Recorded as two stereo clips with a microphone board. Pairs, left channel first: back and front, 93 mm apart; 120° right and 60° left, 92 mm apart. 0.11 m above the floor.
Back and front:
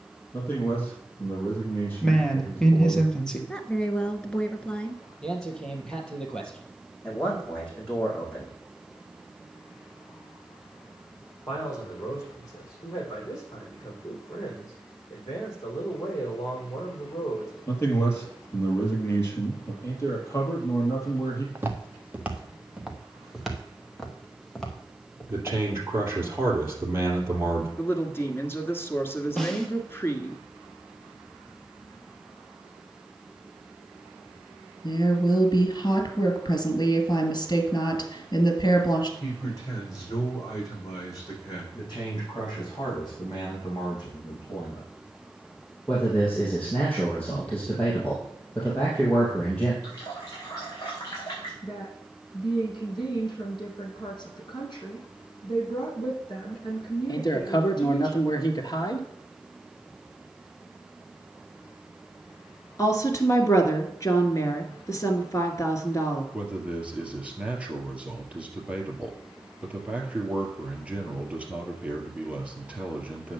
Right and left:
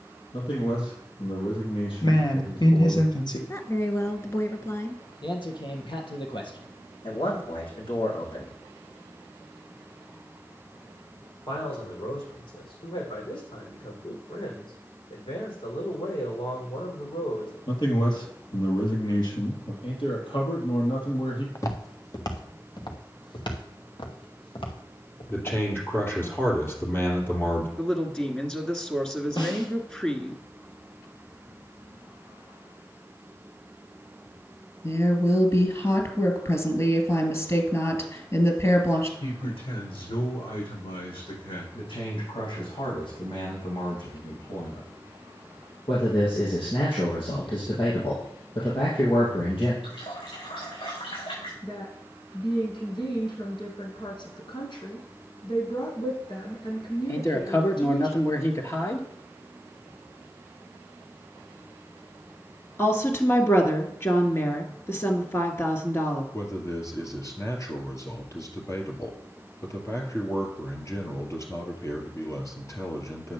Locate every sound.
0.3 s a man speaking: 110° right, 4 m
2.0 s a man speaking: 100° right, 2 m
3.5 s a woman speaking: 115° right, 1.2 m
5.2 s a man speaking: 100° right, 2.5 m
7.0 s a man speaking: 100° right, 5 m
11.5 s a man speaking: 130° right, 5 m
17.7 s a man speaking: 125° right, 2.5 m
19.8 s a man speaking: 125° right, 2.5 m
21.6 s footsteps: 65° right, 1.5 m; by 25.6 s 100° right, 3 m
25.3 s a man speaking: 60° right, 3 m
27.8 s a woman speaking: 165° left, 1.3 m
29.4 s a snare drum: 95° right, 2.5 m
34.8 s a woman speaking: 165° right, 2 m
39.2 s a man speaking: 130° right, 5.5 m
41.7 s a man speaking: 135° right, 6 m
45.9 s a man speaking: 105° right, 3.5 m
49.8 s a running tap: 130° right, 5.5 m
51.6 s a woman speaking: 145° right, 4.5 m
57.1 s a man speaking: 160° right, 1.5 m
62.8 s a woman speaking: 155° right, 1.7 m
66.3 s a man speaking: 75° right, 2 m